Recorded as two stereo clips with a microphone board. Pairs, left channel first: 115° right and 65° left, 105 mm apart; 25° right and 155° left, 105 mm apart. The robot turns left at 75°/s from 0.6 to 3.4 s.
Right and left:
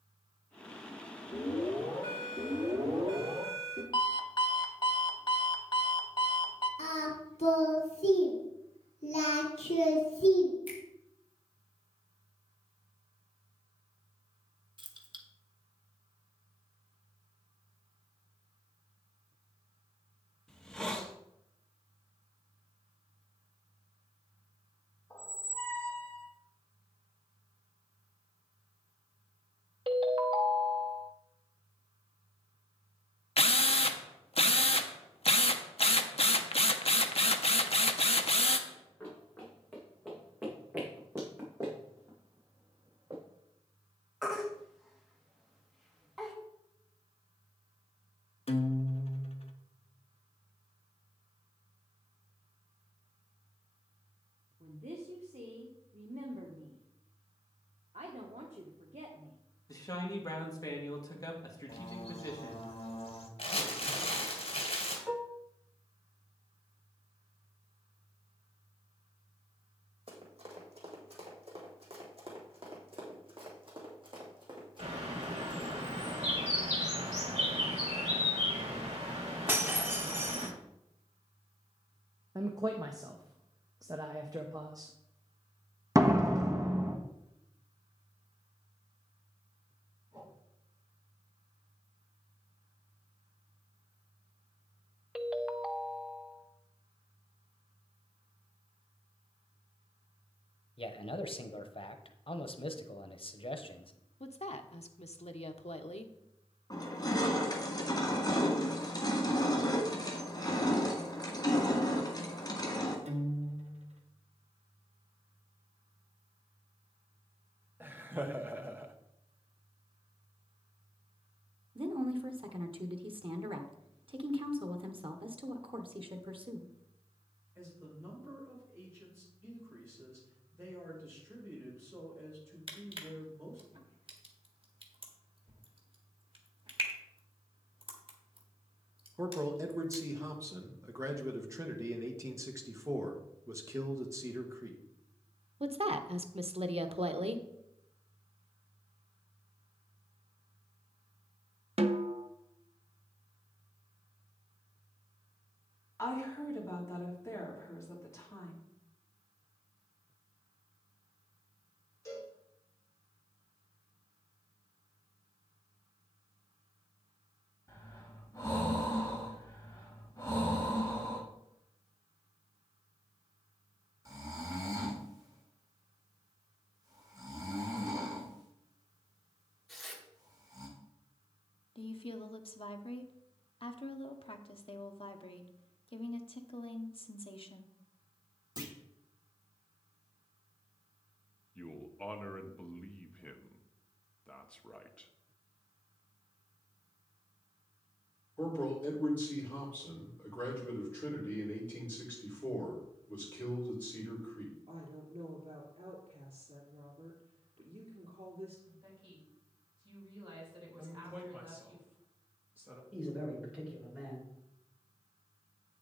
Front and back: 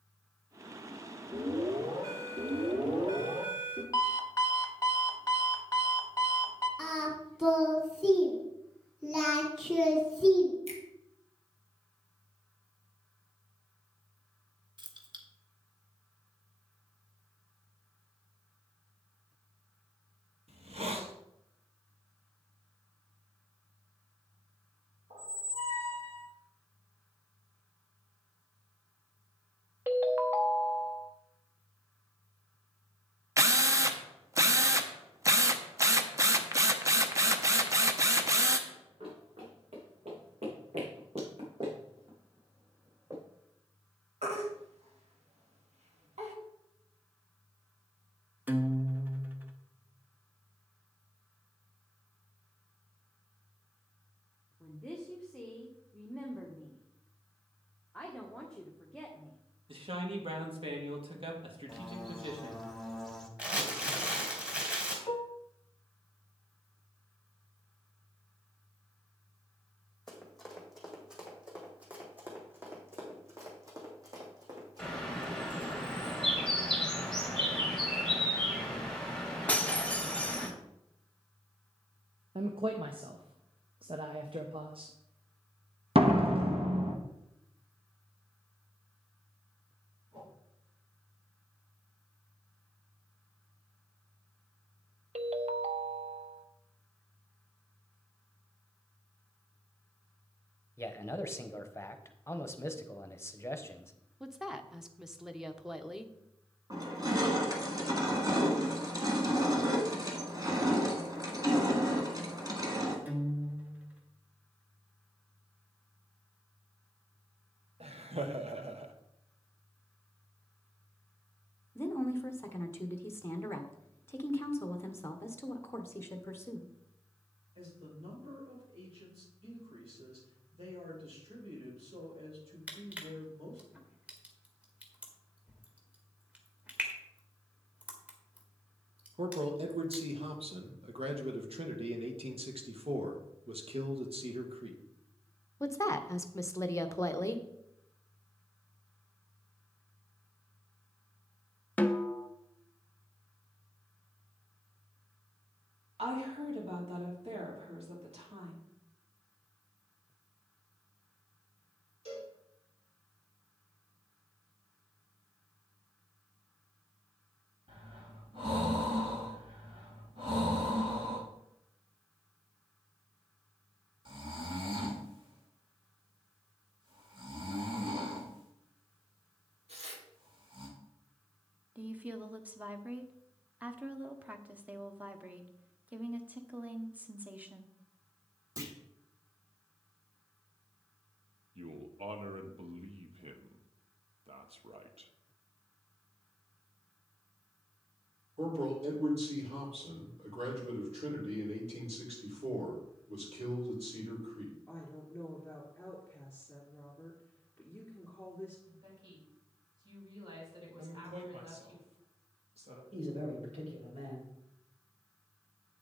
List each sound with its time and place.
1.3 s an alarm: 115° right, 3.5 m; by 3.8 s 85° left, 3.5 m
3.9 s an alarm clock: 80° right, 0.9 m
6.8 s singing: 115° right, 2.5 m
10.7 s a finger snap: 140° left, 1.5 m
14.8 s keys jangling: 110° left, 1.1 m
20.5 s a hiss: 165° left, 1.2 m
25.1 s a squeak: 175° left, 1.4 m
29.9 s a ringtone: 90° left, 1.0 m
33.4 s a drill: 140° right, 0.7 m
38.7 s running footsteps: 175° left, 5 m; by 43.2 s 100° left, 5 m
44.2 s a baby crying: 155° left, 1.6 m
48.5 s a guitar: 130° right, 0.7 m
54.6 s a woman speaking: 60° left, 1.1 m
59.7 s a man speaking: 170° right, 1.8 m
61.7 s a bird: 110° right, 1.2 m
63.4 s crumpling: 125° right, 2.5 m
65.1 s dishes clattering: 5° left, 0.6 m
70.1 s running footsteps: 65° left, 3 m; by 75.8 s 115° left, 4 m
74.8 s a bird: 60° left, 3 m
79.5 s breaking glass: 35° left, 0.8 m
82.3 s a man speaking: 125° left, 0.7 m
86.0 s a door slam: 125° left, 1.1 m
90.1 s a whoosh: 120° left, 5 m
95.2 s a ringtone: 150° left, 0.6 m
100.8 s a man speaking: 85° right, 0.9 m
104.2 s a woman speaking: 115° right, 0.8 m
106.7 s crushing: 155° right, 1.9 m
113.0 s a guitar: 80° left, 1.3 m
117.8 s laughter: 140° left, 0.9 m
121.8 s a woman speaking: 40° left, 0.8 m
127.5 s a man speaking: 135° left, 5.5 m
132.7 s crushing: 85° left, 1.5 m
139.2 s a man speaking: 130° left, 1.2 m
145.6 s a woman speaking: 40° left, 0.8 m
151.8 s a snare drum: 55° left, 0.6 m
156.0 s a woman speaking: straight behind, 3 m
162.1 s a cowbell: 175° right, 3.5 m
167.7 s breathing: 175° right, 3.5 m
174.1 s snoring: 120° left, 2 m
179.7 s tearing paper: 160° left, 1.8 m
181.8 s a woman speaking: 130° right, 0.8 m
188.6 s a clunk: 110° left, 1.2 m
191.6 s a man speaking: 165° left, 1.0 m
198.4 s a man speaking: 170° left, 4 m
204.7 s a woman speaking: 50° left, 3 m
208.7 s a woman speaking: 110° left, 5.5 m
210.8 s a man speaking: 140° left, 2.5 m
212.9 s a man speaking: 145° left, 5.5 m